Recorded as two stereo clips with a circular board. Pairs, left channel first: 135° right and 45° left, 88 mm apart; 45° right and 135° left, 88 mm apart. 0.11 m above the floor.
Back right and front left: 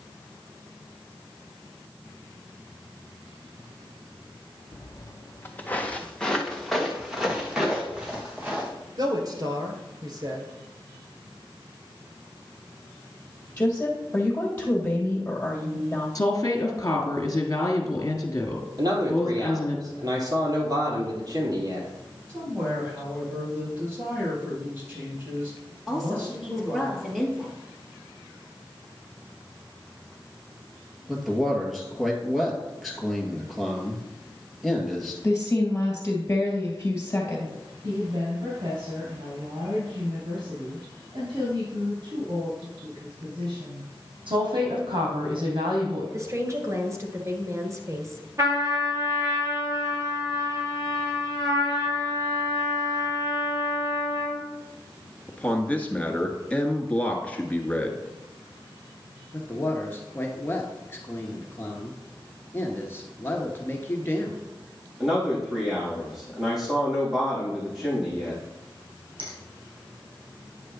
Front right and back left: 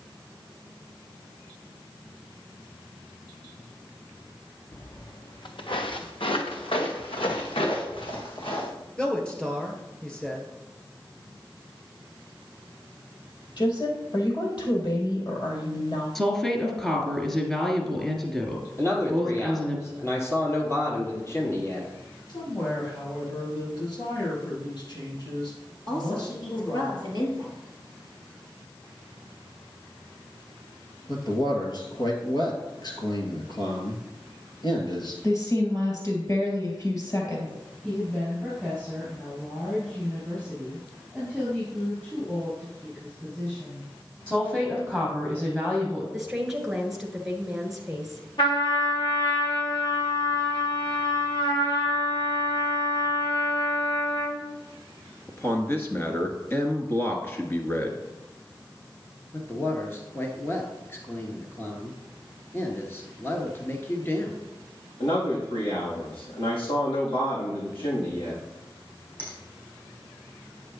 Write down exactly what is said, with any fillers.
Go it, Star, he said. Joseph, are you going to obey me or are you not? Sulfate of copper is a valuable antidote. Another three ounces, and I saw no bottom to the chimney yet. Somewhere, however, the desire for these changes also eats grubs and insects. But the water is quite wet, exclaimed the clown. And as this scene lasted barely a few seconds. He had been a professor in a large university until he grew too old to keep his position. Sulfate of copper is a valuable... The stranger glanced at the big man's face. Upon this matter, M. Block should be read. But the water is quite wet, exclaimed the clown, and it's liable to make you dim. Another three hours, and I saw no bottom to the chimney yet.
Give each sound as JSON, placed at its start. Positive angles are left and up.
{"t": 4.7, "sound": "footsteps", "azimuth_deg": -100, "distance_m": 1.0}
{"t": 9.0, "sound": "a man speaking", "azimuth_deg": 30, "distance_m": 1.8}
{"t": 13.6, "sound": "a woman speaking", "azimuth_deg": -70, "distance_m": 2.5}
{"t": 16.1, "sound": "a woman speaking", "azimuth_deg": -130, "distance_m": 1.5}
{"t": 18.8, "sound": "a man speaking", "azimuth_deg": 10, "distance_m": 2.5}
{"t": 22.3, "sound": "a man speaking", "azimuth_deg": -20, "distance_m": 4.0}
{"t": 25.9, "sound": "a woman speaking", "azimuth_deg": -45, "distance_m": 2.5}
{"t": 31.1, "sound": "a man speaking", "azimuth_deg": -45, "distance_m": 2.0}
{"t": 35.2, "sound": "a woman speaking", "azimuth_deg": -85, "distance_m": 2.5}
{"t": 37.8, "sound": "a woman speaking", "azimuth_deg": 25, "distance_m": 4.0}
{"t": 44.3, "sound": "a woman speaking", "azimuth_deg": 30, "distance_m": 4.0}
{"t": 46.1, "sound": "a woman speaking", "azimuth_deg": 50, "distance_m": 1.5}
{"t": 48.4, "sound": "a trumpet", "azimuth_deg": -10, "distance_m": 4.0}
{"t": 55.3, "sound": "a man speaking", "azimuth_deg": -75, "distance_m": 1.3}
{"t": 59.3, "sound": "a man speaking", "azimuth_deg": -90, "distance_m": 1.4}
{"t": 65.0, "sound": "a man speaking", "azimuth_deg": -40, "distance_m": 4.0}
{"t": 69.2, "sound": "a finger snap", "azimuth_deg": 30, "distance_m": 4.5}